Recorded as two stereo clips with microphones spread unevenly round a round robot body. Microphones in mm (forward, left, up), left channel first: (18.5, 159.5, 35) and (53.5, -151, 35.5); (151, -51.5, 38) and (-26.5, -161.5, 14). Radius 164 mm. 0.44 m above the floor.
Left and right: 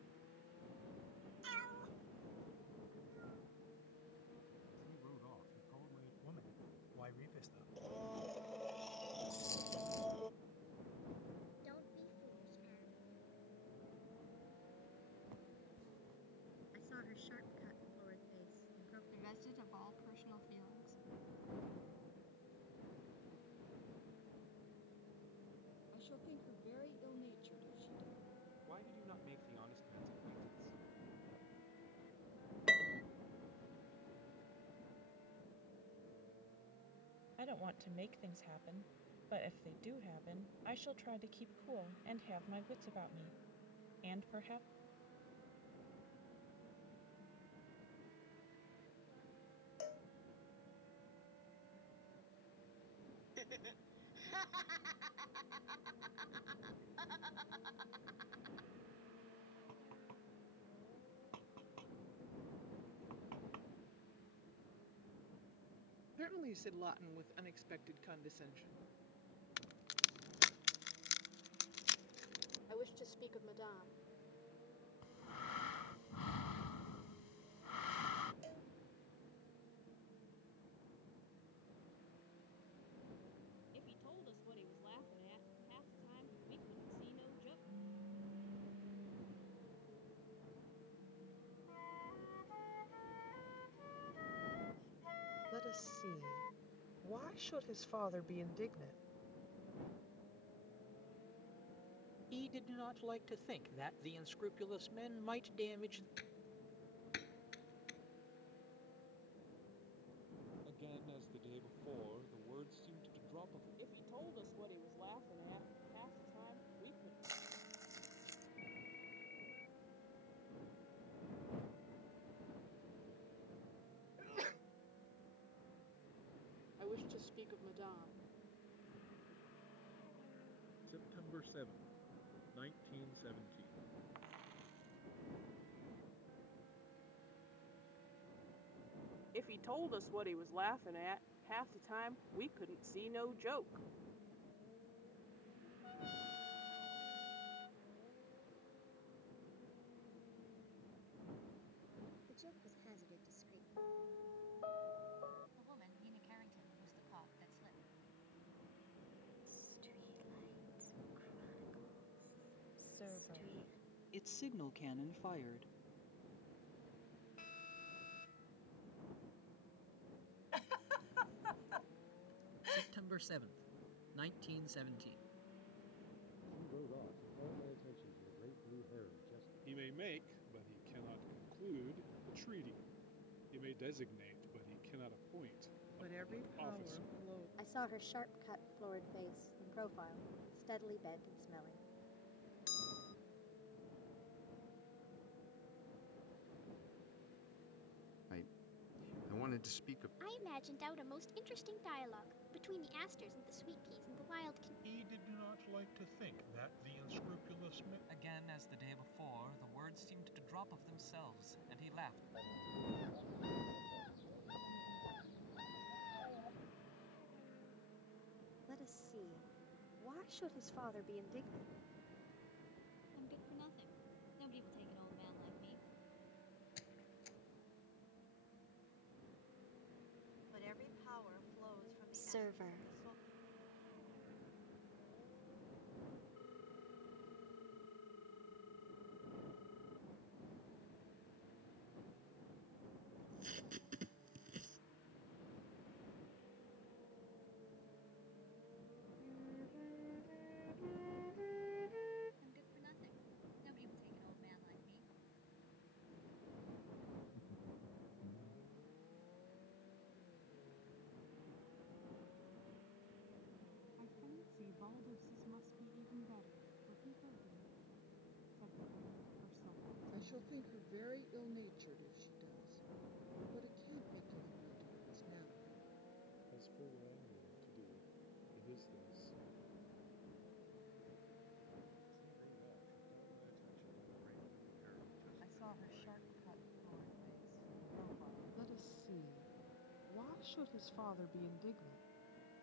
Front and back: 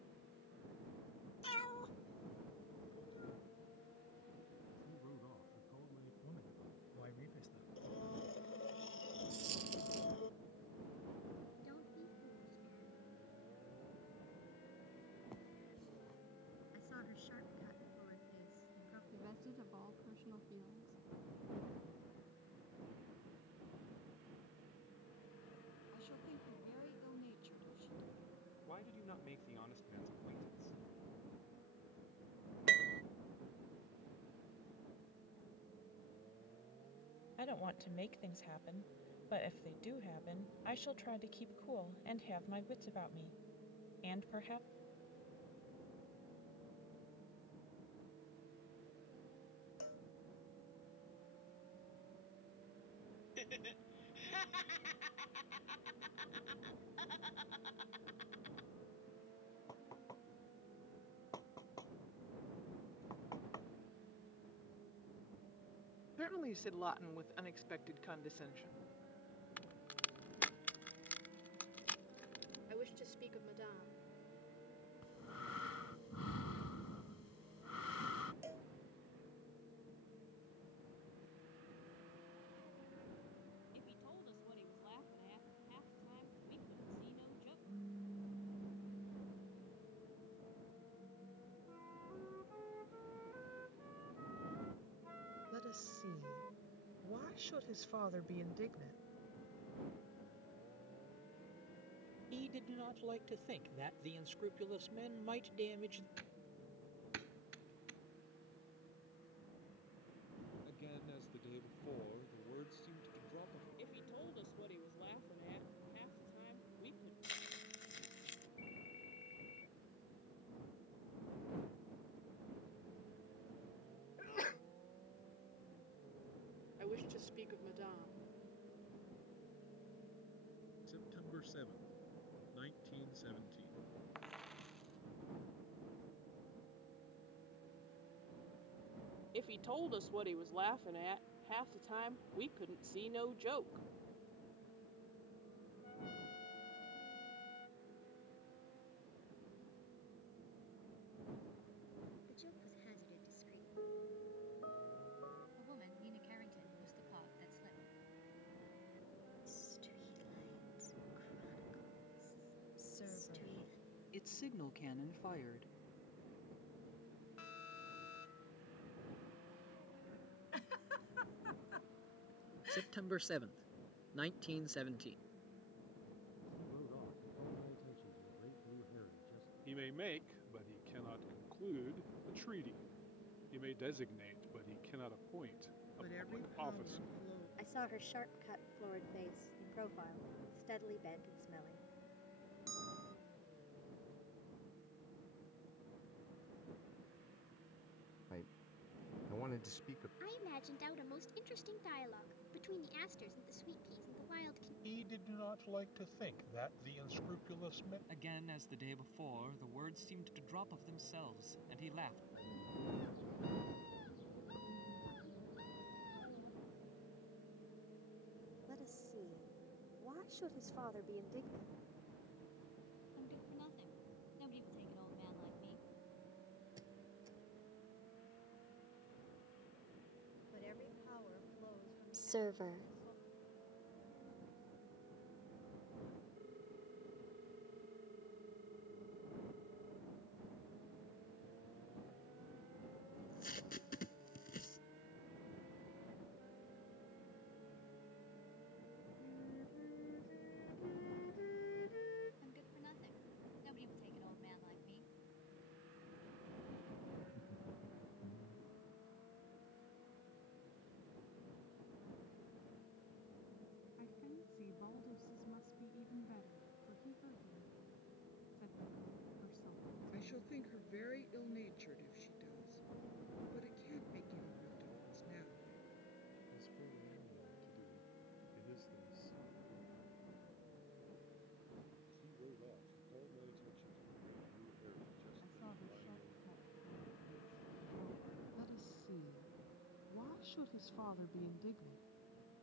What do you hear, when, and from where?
1.4 s a cat meowing: 35° right
4.7 s a man speaking: 65° left
6.2 s a man speaking: 80° left
7.8 s a blender: 5° left
9.3 s a dropped coin: straight behind
11.6 s a woman speaking: 80° left
15.3 s a finger snap: 55° right
16.7 s a woman speaking: 40° left
19.1 s a woman speaking: 130° left
25.9 s a woman speaking: 40° left
28.7 s a man speaking: 20° right
32.7 s a piano: 170° right
37.4 s a woman speaking: 20° right
49.8 s a cowbell: 70° left
53.4 s laughter: 10° right
59.7 s knocking: 40° right
66.2 s a woman speaking: 60° right
69.6 s a crack: 120° left
72.7 s a woman speaking: 175° left
75.0 s breathing: 70° left
78.4 s a cowbell: 70° right
83.7 s a woman speaking: 45° left
87.7 s a pop: 60° right
91.7 s a flute: 125° left
95.5 s a woman speaking: 175° right
102.3 s a man speaking: 175° right
106.2 s typing on a keyboard: 160° left
110.7 s a man speaking: 10° right
113.8 s a woman speaking: 5° right
117.2 s crumpling: 5° right
118.6 s a ringtone: 35° left
124.2 s a sneeze: 20° right
126.8 s a woman speaking: 150° right
130.9 s a man speaking: 10° left
134.2 s a dropped coin: 55° right
139.3 s a woman speaking: 160° right
145.8 s a trumpet: 100° left
152.3 s a woman speaking: 5° right
153.8 s a piano: 90° left
155.6 s a woman speaking: 100° right
159.5 s whispering: straight ahead
162.8 s a woman speaking: 10° left
164.1 s a woman speaking: 45° left
167.4 s an alarm: 30° left
170.5 s a giggle: 85° left
172.7 s a man speaking: 60° right
176.4 s a man speaking: 35° left
179.7 s a man speaking: 90° right
186.0 s a woman speaking: straight ahead
187.6 s a woman speaking: 35° left
192.7 s a bell: 130° left
198.3 s a man speaking: 110° left
200.2 s a woman speaking: 5° left
204.8 s a man speaking: 45° right
208.1 s a man speaking: 95° right
212.3 s a scream: 85° left
218.7 s a woman speaking: 170° right
223.2 s a woman speaking: 50° left
226.8 s a squeak: 130° left
230.5 s a woman speaking: 90° left
232.1 s a woman speaking: 85° right
236.4 s a ringtone: 145° left
243.1 s tape being pulled: 15° right
249.2 s a flute: 5° left
252.4 s a woman speaking: 20° right
257.2 s laughter: 65° left
264.0 s a woman speaking: 15° right
270.1 s a woman speaking: 5° right
276.5 s a man speaking: 20° left
282.1 s a man speaking: 85° right
285.4 s a woman speaking: 105° left
288.6 s a woman speaking: 60° left